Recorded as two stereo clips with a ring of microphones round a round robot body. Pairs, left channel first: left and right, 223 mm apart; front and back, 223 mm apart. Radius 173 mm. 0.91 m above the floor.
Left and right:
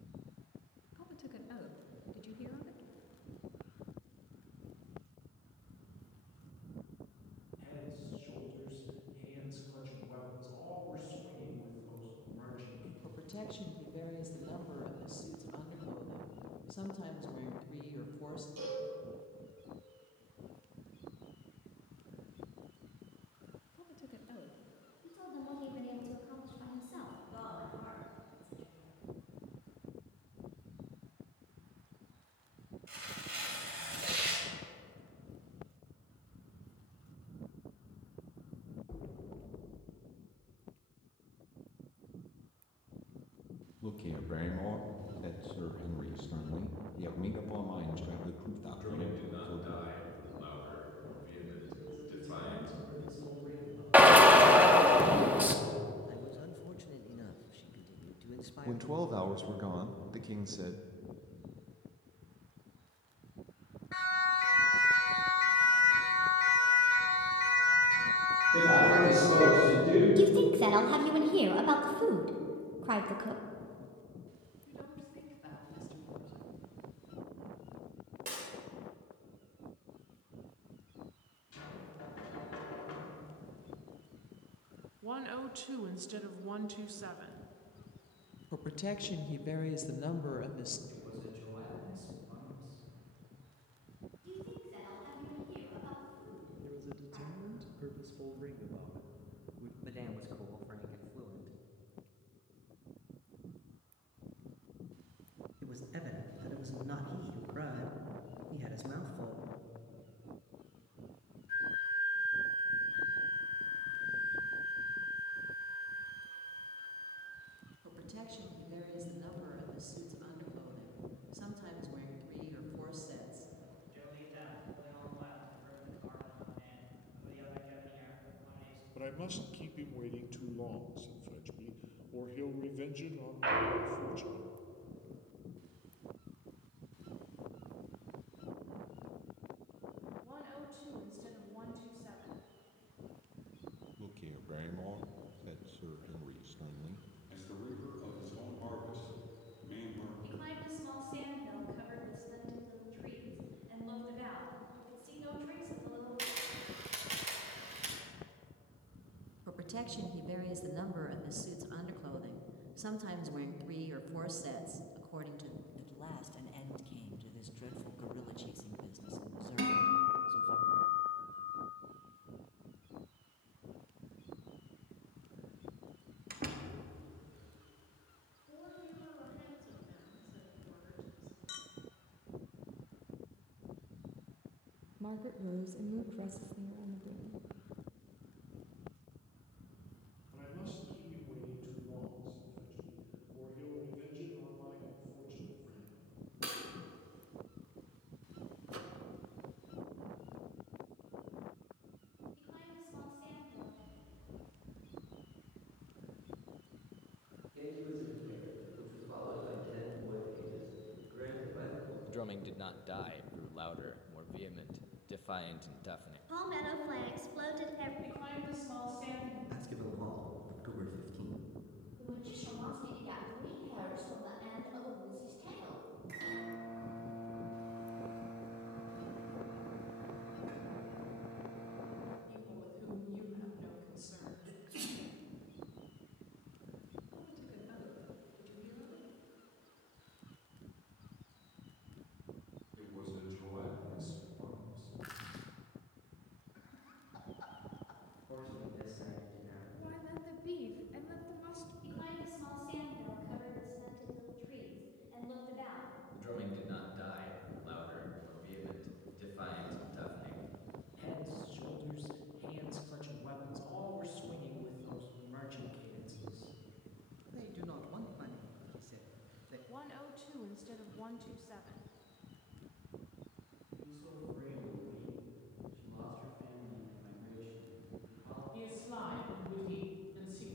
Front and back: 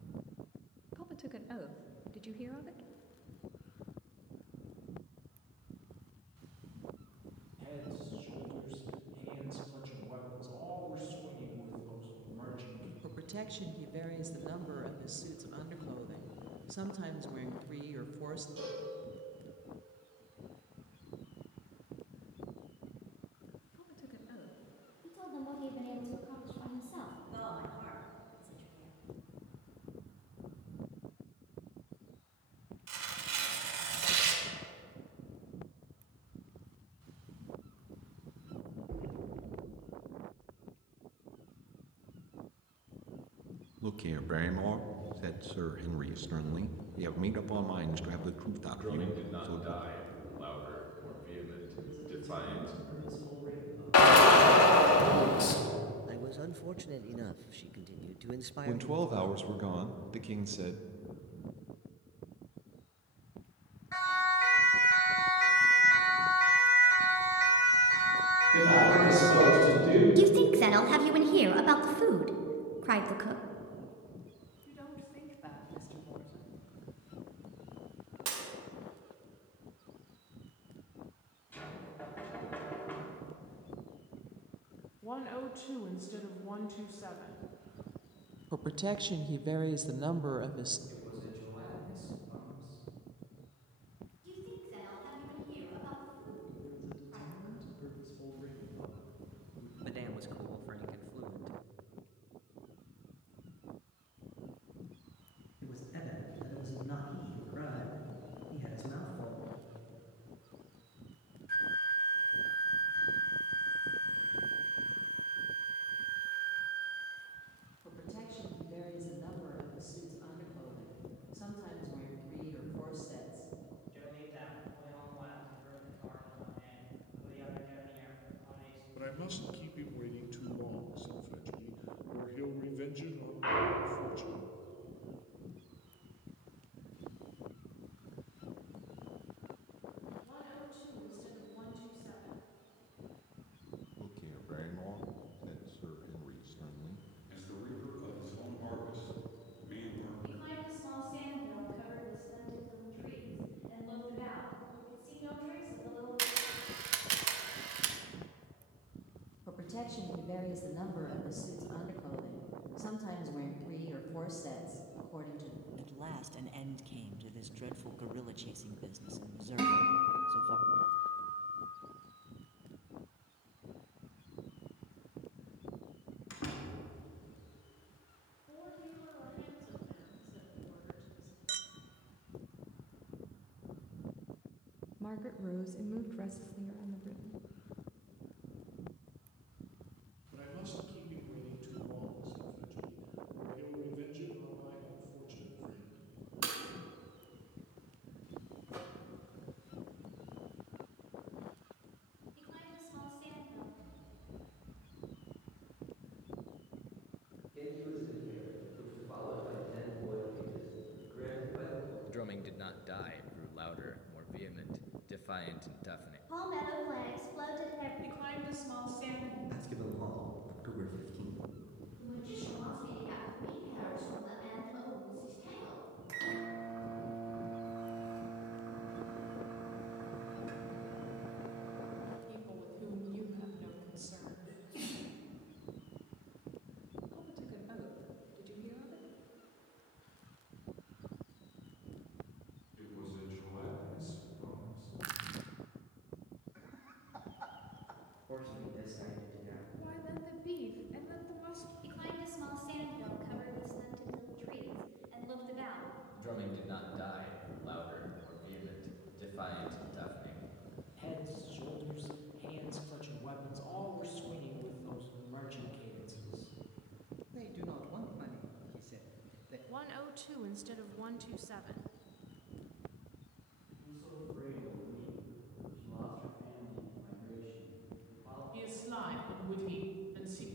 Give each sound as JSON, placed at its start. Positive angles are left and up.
{"t": 0.9, "sound": "a woman speaking", "azimuth_deg": 90, "distance_m": 1.3}
{"t": 7.6, "sound": "a man speaking", "azimuth_deg": 115, "distance_m": 6.0}
{"t": 13.0, "sound": "a woman speaking", "azimuth_deg": 155, "distance_m": 1.2}
{"t": 18.6, "sound": "a cowbell", "azimuth_deg": -125, "distance_m": 4.5}
{"t": 23.7, "sound": "a woman speaking", "azimuth_deg": 30, "distance_m": 1.4}
{"t": 25.0, "sound": "a woman speaking", "azimuth_deg": 65, "distance_m": 1.8}
{"t": 27.2, "sound": "a woman speaking", "azimuth_deg": 135, "distance_m": 4.0}
{"t": 32.9, "sound": "tearing paper", "azimuth_deg": -155, "distance_m": 1.3}
{"t": 38.9, "sound": "a splash", "azimuth_deg": 140, "distance_m": 0.5}
{"t": 43.8, "sound": "a man speaking", "azimuth_deg": 160, "distance_m": 0.8}
{"t": 48.7, "sound": "a man speaking", "azimuth_deg": 95, "distance_m": 5.5}
{"t": 51.8, "sound": "a man speaking", "azimuth_deg": -130, "distance_m": 6.0}
{"t": 53.9, "sound": "a drill", "azimuth_deg": -5, "distance_m": 1.4}
{"t": 56.1, "sound": "a man speaking", "azimuth_deg": 135, "distance_m": 0.6}
{"t": 58.6, "sound": "a man speaking", "azimuth_deg": -150, "distance_m": 0.6}
{"t": 63.9, "sound": "a siren", "azimuth_deg": 75, "distance_m": 6.0}
{"t": 68.5, "sound": "a man speaking", "azimuth_deg": -170, "distance_m": 4.5}
{"t": 70.2, "sound": "a woman speaking", "azimuth_deg": -155, "distance_m": 0.9}
{"t": 74.6, "sound": "a woman speaking", "azimuth_deg": 80, "distance_m": 3.5}
{"t": 78.2, "sound": "breaking glass", "azimuth_deg": -155, "distance_m": 2.0}
{"t": 81.5, "sound": "knocking", "azimuth_deg": 80, "distance_m": 2.0}
{"t": 85.0, "sound": "a woman speaking", "azimuth_deg": -80, "distance_m": 0.8}
{"t": 88.5, "sound": "a woman speaking", "azimuth_deg": 115, "distance_m": 0.7}
{"t": 90.9, "sound": "a man speaking", "azimuth_deg": -125, "distance_m": 4.0}
{"t": 94.2, "sound": "a woman speaking", "azimuth_deg": -135, "distance_m": 4.5}
{"t": 96.6, "sound": "a man speaking", "azimuth_deg": -50, "distance_m": 0.9}
{"t": 99.8, "sound": "a man speaking", "azimuth_deg": -170, "distance_m": 1.1}
{"t": 105.6, "sound": "a man speaking", "azimuth_deg": -50, "distance_m": 1.3}
{"t": 111.5, "sound": "a flute", "azimuth_deg": 145, "distance_m": 0.7}
{"t": 117.8, "sound": "a woman speaking", "azimuth_deg": -80, "distance_m": 2.0}
{"t": 123.9, "sound": "a man speaking", "azimuth_deg": -90, "distance_m": 5.5}
{"t": 128.9, "sound": "a man speaking", "azimuth_deg": 30, "distance_m": 1.3}
{"t": 133.4, "sound": "a clunk", "azimuth_deg": -55, "distance_m": 1.6}
{"t": 140.2, "sound": "a woman speaking", "azimuth_deg": -15, "distance_m": 2.0}
{"t": 144.0, "sound": "a man speaking", "azimuth_deg": -55, "distance_m": 0.8}
{"t": 147.3, "sound": "a man speaking", "azimuth_deg": 30, "distance_m": 3.0}
{"t": 150.2, "sound": "a woman speaking", "azimuth_deg": -65, "distance_m": 5.0}
{"t": 156.2, "sound": "a camera shutter", "azimuth_deg": -155, "distance_m": 1.0}
{"t": 159.5, "sound": "a woman speaking", "azimuth_deg": -80, "distance_m": 1.1}
{"t": 165.8, "sound": "a man speaking", "azimuth_deg": 135, "distance_m": 0.8}
{"t": 169.6, "sound": "a guitar", "azimuth_deg": -110, "distance_m": 1.6}
{"t": 176.3, "sound": "a door slam", "azimuth_deg": -40, "distance_m": 1.4}
{"t": 178.5, "sound": "a woman speaking", "azimuth_deg": 60, "distance_m": 3.0}
{"t": 181.5, "sound": "a clink", "azimuth_deg": 125, "distance_m": 0.5}
{"t": 185.0, "sound": "a woman speaking", "azimuth_deg": -80, "distance_m": 0.7}
{"t": 190.3, "sound": "a man speaking", "azimuth_deg": 175, "distance_m": 3.0}
{"t": 196.4, "sound": "breaking glass", "azimuth_deg": -150, "distance_m": 1.5}
{"t": 198.7, "sound": "a microwave", "azimuth_deg": -100, "distance_m": 0.9}
{"t": 202.4, "sound": "a woman speaking", "azimuth_deg": 155, "distance_m": 4.0}
{"t": 203.8, "sound": "an explosion", "azimuth_deg": -145, "distance_m": 5.5}
{"t": 207.5, "sound": "a man speaking", "azimuth_deg": -90, "distance_m": 4.5}
{"t": 212.1, "sound": "a man speaking", "azimuth_deg": 30, "distance_m": 0.7}
{"t": 216.3, "sound": "a woman speaking", "azimuth_deg": -75, "distance_m": 1.5}
{"t": 218.0, "sound": "a woman speaking", "azimuth_deg": 180, "distance_m": 3.5}
{"t": 219.5, "sound": "a man speaking", "azimuth_deg": -130, "distance_m": 1.6}
{"t": 222.0, "sound": "a woman speaking", "azimuth_deg": -25, "distance_m": 5.5}
{"t": 226.1, "sound": "a microwave", "azimuth_deg": -145, "distance_m": 1.4}
{"t": 232.3, "sound": "a woman speaking", "azimuth_deg": 120, "distance_m": 3.0}
{"t": 234.4, "sound": "a sneeze", "azimuth_deg": -75, "distance_m": 2.5}
{"t": 237.1, "sound": "a woman speaking", "azimuth_deg": 110, "distance_m": 3.0}
{"t": 242.8, "sound": "a man speaking", "azimuth_deg": -20, "distance_m": 5.5}
{"t": 245.0, "sound": "crushing", "azimuth_deg": 180, "distance_m": 0.6}
{"t": 246.6, "sound": "laughter", "azimuth_deg": 100, "distance_m": 2.0}
{"t": 248.3, "sound": "a man speaking", "azimuth_deg": 130, "distance_m": 2.5}
{"t": 249.7, "sound": "a woman speaking", "azimuth_deg": 45, "distance_m": 2.0}
{"t": 251.8, "sound": "a woman speaking", "azimuth_deg": 160, "distance_m": 4.0}
{"t": 256.1, "sound": "a man speaking", "azimuth_deg": 70, "distance_m": 4.5}
{"t": 261.0, "sound": "a man speaking", "azimuth_deg": 60, "distance_m": 2.5}
{"t": 267.3, "sound": "a man speaking", "azimuth_deg": -125, "distance_m": 1.0}
{"t": 269.7, "sound": "a woman speaking", "azimuth_deg": 175, "distance_m": 0.7}
{"t": 273.8, "sound": "a man speaking", "azimuth_deg": -100, "distance_m": 6.0}
{"t": 278.5, "sound": "a woman speaking", "azimuth_deg": 165, "distance_m": 3.5}